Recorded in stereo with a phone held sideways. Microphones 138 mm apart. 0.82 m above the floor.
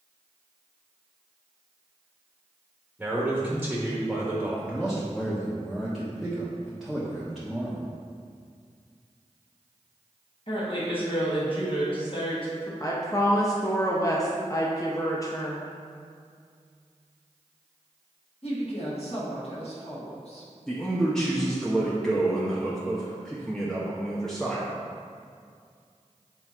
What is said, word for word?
Narrative continued by the I doctor. lost a wire there where I could pick up a telegram tomorrow. Apparently, Israel and Judah desired to. Pr- I promised Nora West that I'd give her a turn. He began somewhat as follows. The angler chooses to let it go in the hope of picking it up on the other side.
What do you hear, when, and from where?
3.0 s a man speaking: 10° right (ahead or behind), 1.1 m
4.6 s a man speaking: centre (ahead or behind), 0.9 m
10.5 s a woman speaking: 45° left (ahead or behind), 1.2 m
12.8 s a woman speaking: 25° left (ahead or behind), 0.6 m
18.4 s a woman speaking: 55° left (ahead or behind), 1.8 m
20.7 s a man speaking: 5° left (ahead or behind), 0.7 m